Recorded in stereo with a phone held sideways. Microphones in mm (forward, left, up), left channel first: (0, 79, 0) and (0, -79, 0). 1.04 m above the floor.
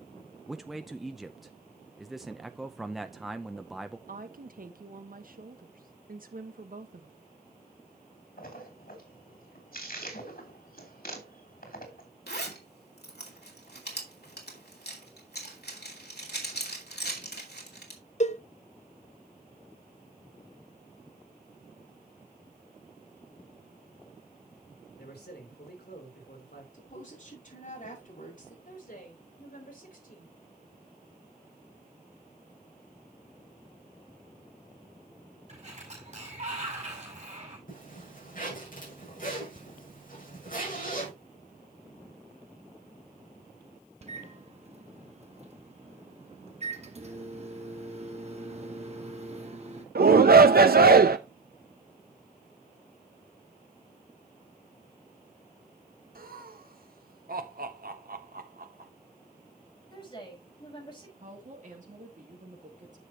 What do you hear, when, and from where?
0.5 s a man speaking: centre (ahead or behind), 0.5 m
4.1 s a woman speaking: 60° right (ahead or behind), 1.1 m
8.4 s a splash: 65° left (ahead or behind), 3 m
12.3 s a zipper: 80° left, 2.5 m
18.2 s a cowbell: 45° left (ahead or behind), 0.6 m
25.0 s a man speaking: 80° left, 3.5 m
26.7 s a woman speaking: 50° left (ahead or behind), 7 m
28.6 s a woman speaking: 55° left (ahead or behind), 3.5 m
35.5 s a sliding door: 45° right (ahead or behind), 5 m
37.7 s a zipper: 55° left (ahead or behind), 6 m
44.0 s a microwave: 40° right (ahead or behind), 1.4 m
50.0 s a shout: 70° right (ahead or behind), 0.6 m
56.1 s laughter: 65° right (ahead or behind), 1.3 m
59.9 s a woman speaking: 30° left (ahead or behind), 5 m
61.2 s a woman speaking: 50° right (ahead or behind), 2.5 m